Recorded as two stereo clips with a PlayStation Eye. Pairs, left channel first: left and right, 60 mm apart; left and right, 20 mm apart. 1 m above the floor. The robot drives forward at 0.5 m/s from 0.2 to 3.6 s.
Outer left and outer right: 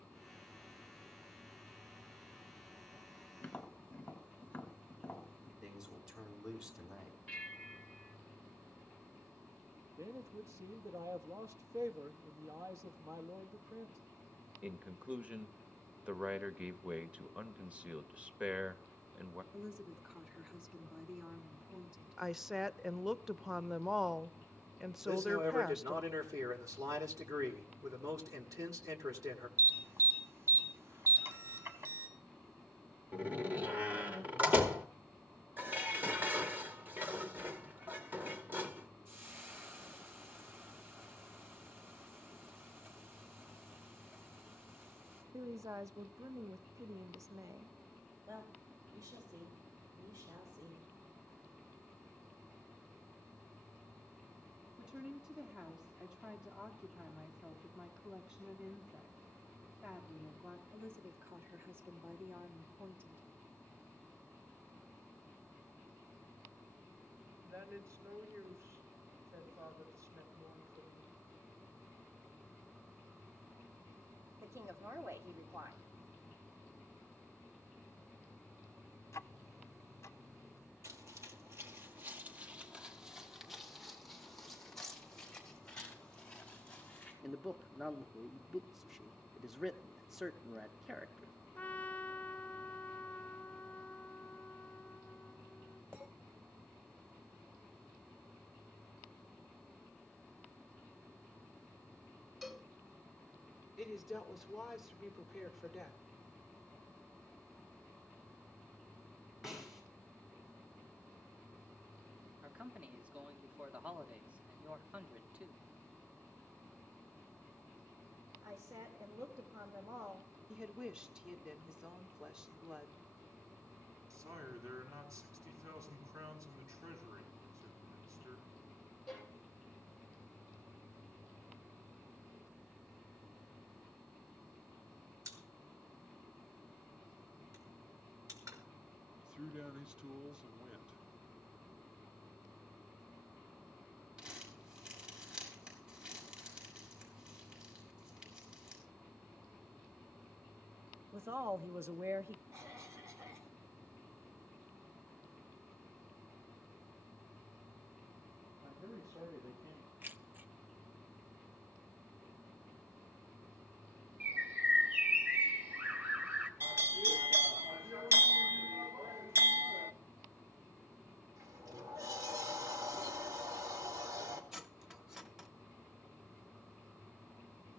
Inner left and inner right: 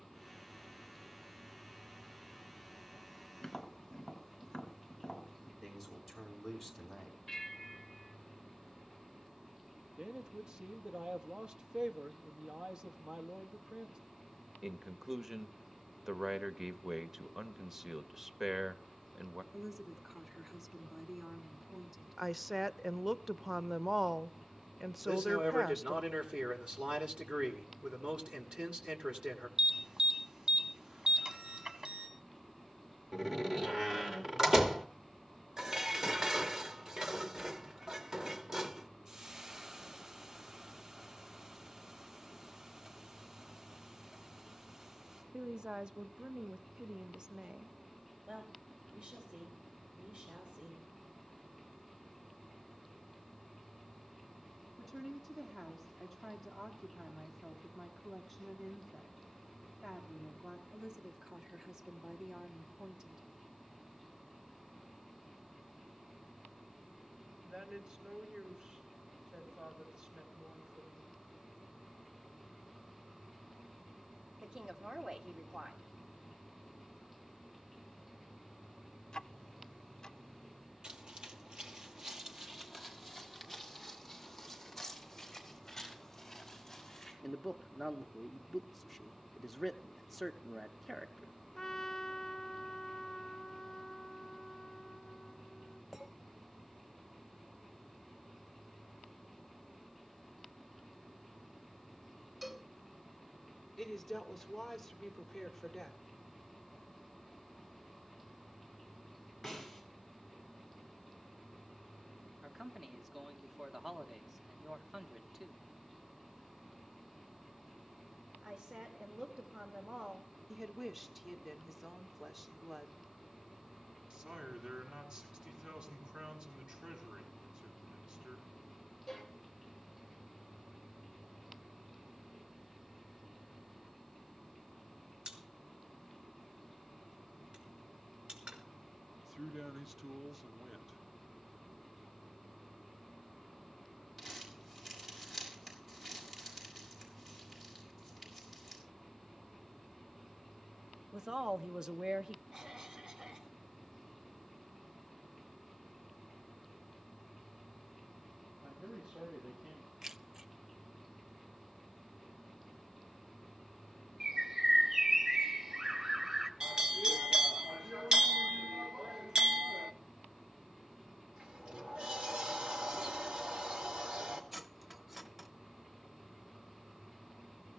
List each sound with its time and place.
3.4 s tapping: 30° left (ahead or behind), 1.9 m; by 5.5 s 25° left (ahead or behind), 2.0 m
5.6 s a man speaking: 10° right (ahead or behind), 4.5 m
7.3 s a bell: 20° left (ahead or behind), 1.7 m
10.0 s a man speaking: 55° right (ahead or behind), 1.1 m
14.6 s a man speaking: 20° right (ahead or behind), 0.9 m
19.5 s a woman speaking: 15° right (ahead or behind), 1.8 m
22.2 s a woman speaking: 5° right (ahead or behind), 0.6 m
25.0 s a man speaking: 70° right (ahead or behind), 3 m
29.6 s an alarm: 50° right (ahead or behind), 1.7 m
33.1 s a door slam: 30° right (ahead or behind), 2.5 m
35.6 s dishes clattering: 30° right (ahead or behind), 1.0 m
39.0 s frying: 40° right (ahead or behind), 4.5 m
45.3 s a woman speaking: 60° right (ahead or behind), 0.6 m
48.3 s a woman speaking: 80° right, 3.5 m
54.8 s a woman speaking: 15° right (ahead or behind), 1.6 m
60.7 s a woman speaking: 40° right (ahead or behind), 1.7 m
67.4 s a woman speaking: 65° right (ahead or behind), 4 m
74.4 s a woman speaking: 55° right (ahead or behind), 2.5 m
79.1 s ticking: 50° left (ahead or behind), 0.5 m
80.8 s footsteps: 60° right (ahead or behind), 1.8 m; by 87.1 s 20° left (ahead or behind), 5.5 m
87.2 s a man speaking: 5° right (ahead or behind), 0.7 m
91.5 s a trumpet: 25° left (ahead or behind), 0.5 m
95.9 s a clink: 40° right (ahead or behind), 3.5 m
102.4 s a cowbell: 5° right (ahead or behind), 1.4 m
103.8 s a woman speaking: 5° right (ahead or behind), 2.5 m
109.4 s a snare drum: 5° right (ahead or behind), 6 m
112.4 s a man speaking: 20° right (ahead or behind), 1.2 m
118.4 s a woman speaking: 70° right (ahead or behind), 2 m
120.5 s a woman speaking: 15° right (ahead or behind), 1.1 m
124.1 s a man speaking: 65° right (ahead or behind), 7 m
129.1 s a violin: 5° left (ahead or behind), 9.5 m
135.2 s a pop: 70° right (ahead or behind), 4.5 m
139.2 s a man speaking: 15° right (ahead or behind), 0.7 m
144.2 s crumpling: 15° right (ahead or behind), 6.5 m
151.1 s a woman speaking: 45° right (ahead or behind), 0.7 m
152.5 s a cough: 60° right (ahead or behind), 5 m
158.6 s a man speaking: 70° right (ahead or behind), 5 m
160.0 s keys jangling: 30° right (ahead or behind), 0.6 m
164.2 s a bird: 35° right (ahead or behind), 2 m
166.6 s a bell: 50° right (ahead or behind), 1.1 m
171.4 s a sliding door: 85° right, 2 m
174.5 s cutlery clinking: 10° right (ahead or behind), 0.8 m